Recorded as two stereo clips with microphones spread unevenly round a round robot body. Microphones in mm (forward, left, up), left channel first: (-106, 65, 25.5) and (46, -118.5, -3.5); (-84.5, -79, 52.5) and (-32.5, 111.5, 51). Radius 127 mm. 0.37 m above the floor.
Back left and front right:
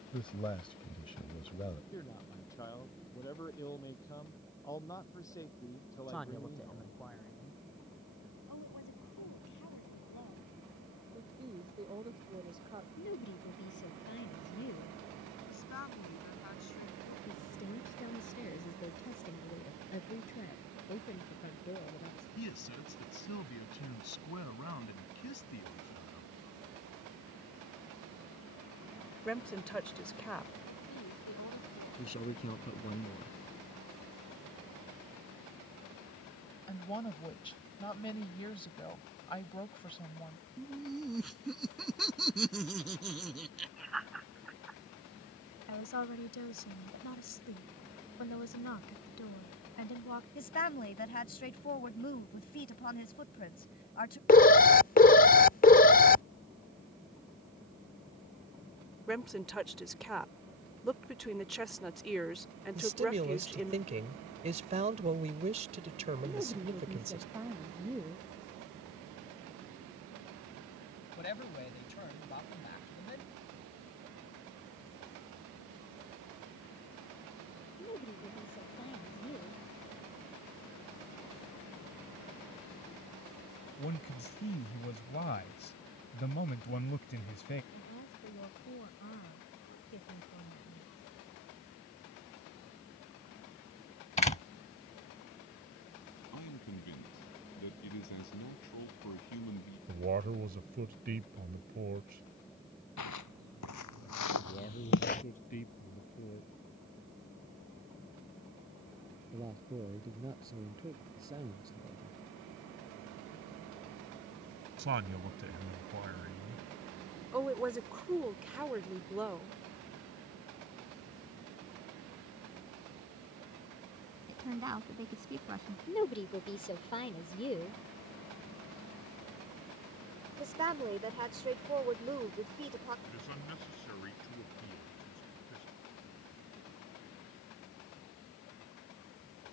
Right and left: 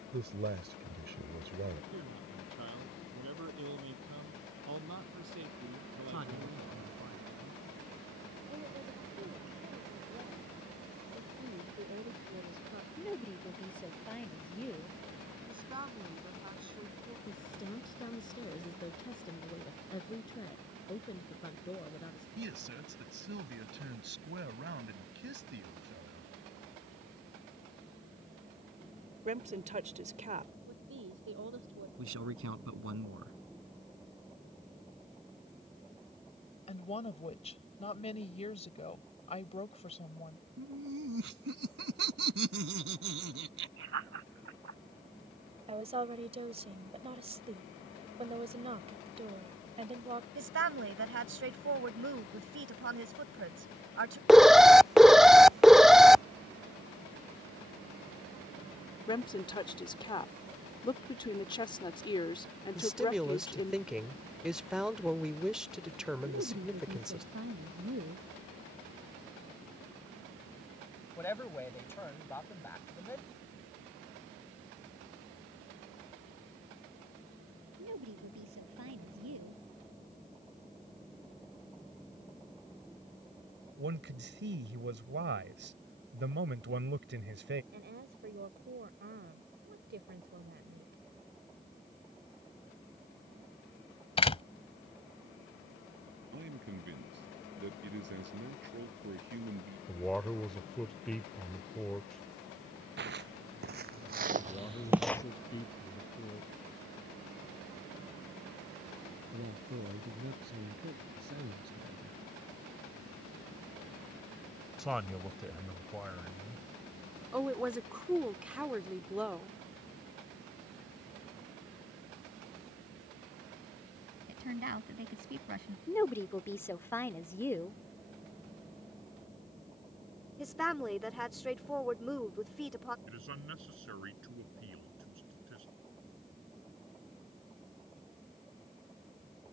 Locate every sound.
0.1 s a man speaking: 55° left
1.9 s a man speaking: 50° left
6.1 s a man speaking: 40° left
8.5 s a woman speaking: 125° left
11.1 s a woman speaking: 25° left
13.0 s a woman speaking: 170° left
15.5 s a woman speaking: 140° left
17.3 s a woman speaking: 175° right
22.4 s a man speaking: 95° left
29.2 s a woman speaking: 35° left
30.7 s a woman speaking: 95° left
32.0 s a man speaking: 60° left
36.7 s a woman speaking: 160° right
40.6 s laughter: 40° left
45.7 s a woman speaking: 130° left
50.4 s a woman speaking: 70° left
54.3 s an alarm: 160° left
59.1 s a woman speaking: 125° right
62.8 s a man speaking: 10° right
66.2 s a woman speaking: 30° left
71.2 s a man speaking: straight behind
77.8 s a woman speaking: 60° left
83.8 s a man speaking: 80° left
87.7 s a woman speaking: 90° left
94.2 s a door slam: 165° right
96.3 s a man speaking: 105° left
99.9 s a man speaking: 20° right
103.0 s footsteps: 105° left; by 105.2 s 170° right
104.4 s a man speaking: 175° right
109.3 s a man speaking: 25° left
114.8 s a man speaking: 15° right
117.3 s a woman speaking: straight ahead
124.3 s a woman speaking: 25° left
125.9 s a woman speaking: 170° right
130.4 s a woman speaking: 15° right
133.1 s a man speaking: 85° left